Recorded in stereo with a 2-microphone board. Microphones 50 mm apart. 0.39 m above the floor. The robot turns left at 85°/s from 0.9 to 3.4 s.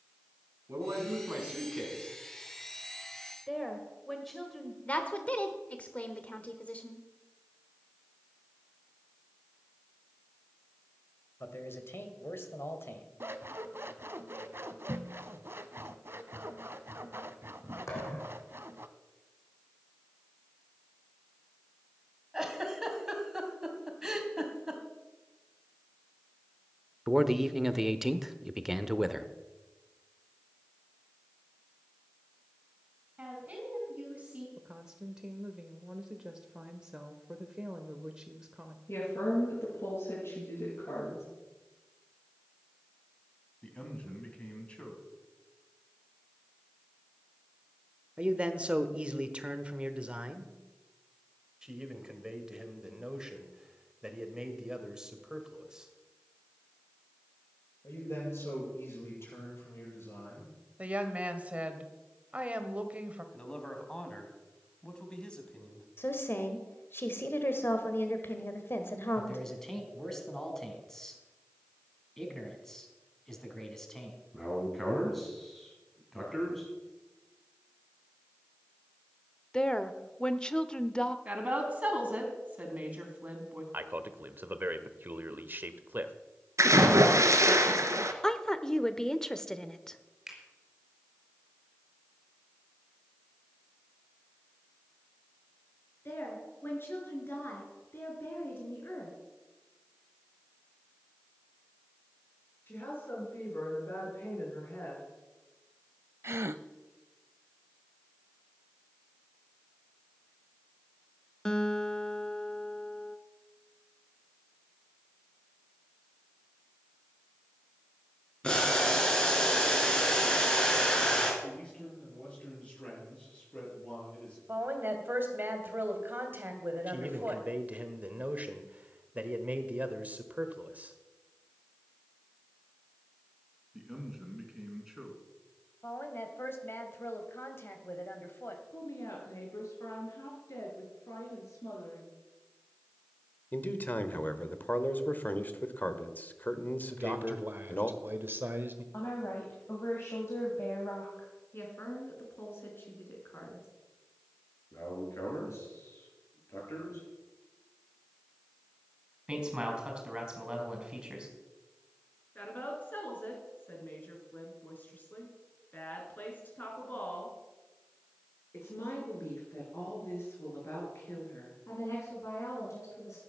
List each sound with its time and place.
0.7 s a man speaking: 100° right, 4.5 m; by 2.2 s 150° left, 4.5 m
3.5 s a woman speaking: 5° left (ahead or behind), 1.7 m
4.8 s a woman speaking: 30° left (ahead or behind), 1.3 m
11.4 s a man speaking: 50° left (ahead or behind), 1.8 m
13.2 s scissors: 55° right (ahead or behind), 0.8 m
17.9 s a thud: 75° left (ahead or behind), 4 m
22.3 s a giggle: 10° right (ahead or behind), 2.5 m
27.1 s a man speaking: 5° right (ahead or behind), 0.8 m
33.2 s a woman speaking: 25° right (ahead or behind), 3.5 m
34.6 s a woman speaking: 15° right (ahead or behind), 1.1 m
38.9 s a woman speaking: 55° left (ahead or behind), 7 m
43.6 s a man speaking: 25° left (ahead or behind), 3.5 m
48.2 s a man speaking: 25° right (ahead or behind), 1.2 m
51.6 s a man speaking: 10° right (ahead or behind), 2 m
57.8 s a man speaking: 60° left (ahead or behind), 8.5 m
60.8 s a woman speaking: 25° right (ahead or behind), 1.7 m
63.3 s a man speaking: 20° left (ahead or behind), 3 m
66.0 s a woman speaking: 50° left (ahead or behind), 1.4 m
69.2 s a man speaking: 10° left (ahead or behind), 3.5 m
74.3 s a man speaking: 5° left (ahead or behind), 3.5 m
79.5 s a woman speaking: 15° left (ahead or behind), 0.9 m
81.2 s a woman speaking: 25° right (ahead or behind), 3.5 m
83.7 s a man speaking: 40° right (ahead or behind), 1.0 m
86.6 s a splash: 80° right, 1.5 m
88.2 s a woman speaking: 10° left (ahead or behind), 0.9 m
90.3 s a finger snap: 10° right (ahead or behind), 5.5 m
96.0 s a woman speaking: 45° left (ahead or behind), 5 m
102.7 s a woman speaking: 45° left (ahead or behind), 7.5 m
106.2 s a gasp: 60° right (ahead or behind), 0.6 m
111.5 s a guitar: 15° left (ahead or behind), 1.0 m
118.4 s boiling: 15° left (ahead or behind), 4 m
121.4 s a man speaking: 20° left (ahead or behind), 9 m
124.5 s a woman speaking: 45° right (ahead or behind), 2.5 m
126.9 s a man speaking: 30° right (ahead or behind), 1.4 m
133.7 s a man speaking: 10° right (ahead or behind), 3.5 m
135.8 s a woman speaking: 50° left (ahead or behind), 2.5 m
138.7 s a woman speaking: 80° left, 5 m
143.5 s a man speaking: 35° left (ahead or behind), 1.2 m
146.9 s a man speaking: 45° right (ahead or behind), 1.2 m
148.9 s a woman speaking: 60° left (ahead or behind), 2.5 m
151.5 s a woman speaking: 50° left (ahead or behind), 4 m
154.7 s a man speaking: 70° left (ahead or behind), 7.5 m
159.3 s a man speaking: 20° right (ahead or behind), 4.5 m
162.3 s a woman speaking: 40° left (ahead or behind), 4.5 m
168.5 s a woman speaking: 55° left (ahead or behind), 6.5 m
171.7 s a woman speaking: 75° left (ahead or behind), 5.5 m